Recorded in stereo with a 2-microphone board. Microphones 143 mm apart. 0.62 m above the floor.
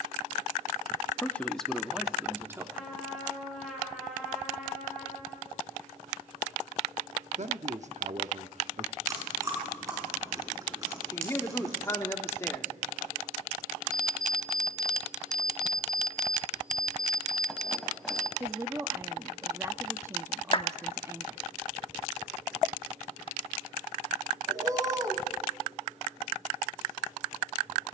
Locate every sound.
1.2 s a man speaking: 15° left (ahead or behind), 1.1 m; by 2.6 s 15° right (ahead or behind), 1.6 m
2.7 s a trumpet: centre (ahead or behind), 8.5 m
7.4 s a man speaking: 55° right (ahead or behind), 0.9 m
9.1 s chewing: 25° right (ahead or behind), 6.5 m
11.1 s a man speaking: 20° left (ahead or behind), 1.7 m
13.9 s an alarm clock: 5° left (ahead or behind), 1.7 m
18.4 s a woman speaking: 20° right (ahead or behind), 0.6 m
20.5 s a clap: 40° left (ahead or behind), 0.6 m
24.5 s a bird: 25° right (ahead or behind), 1.7 m